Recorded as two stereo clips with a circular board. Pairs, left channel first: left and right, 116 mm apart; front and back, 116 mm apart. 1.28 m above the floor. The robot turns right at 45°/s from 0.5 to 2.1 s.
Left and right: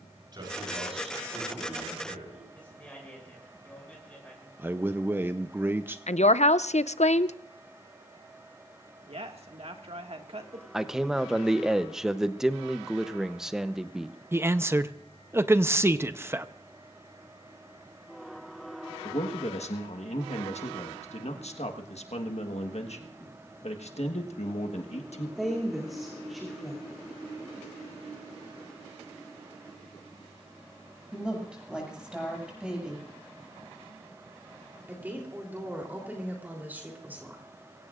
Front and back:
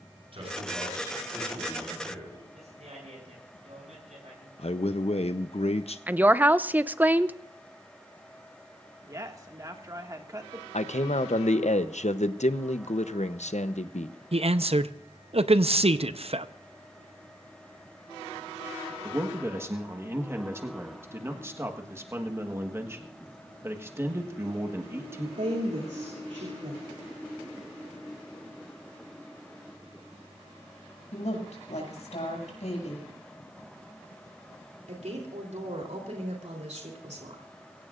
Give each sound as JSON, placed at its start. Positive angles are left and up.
{"t": 0.3, "sound": "a man speaking", "azimuth_deg": -145, "distance_m": 10.0}
{"t": 2.5, "sound": "a man speaking", "azimuth_deg": 170, "distance_m": 6.5}
{"t": 4.6, "sound": "a man speaking", "azimuth_deg": -20, "distance_m": 0.6}
{"t": 6.1, "sound": "a woman speaking", "azimuth_deg": 105, "distance_m": 0.5}
{"t": 9.1, "sound": "a woman speaking", "azimuth_deg": -120, "distance_m": 1.8}
{"t": 10.7, "sound": "a man speaking", "azimuth_deg": -5, "distance_m": 0.7}
{"t": 14.3, "sound": "a man speaking", "azimuth_deg": -160, "distance_m": 0.7}
{"t": 19.0, "sound": "a man speaking", "azimuth_deg": 110, "distance_m": 1.4}
{"t": 25.4, "sound": "a woman speaking", "azimuth_deg": 180, "distance_m": 2.5}
{"t": 31.1, "sound": "a woman speaking", "azimuth_deg": -10, "distance_m": 7.0}
{"t": 34.9, "sound": "a woman speaking", "azimuth_deg": -165, "distance_m": 3.5}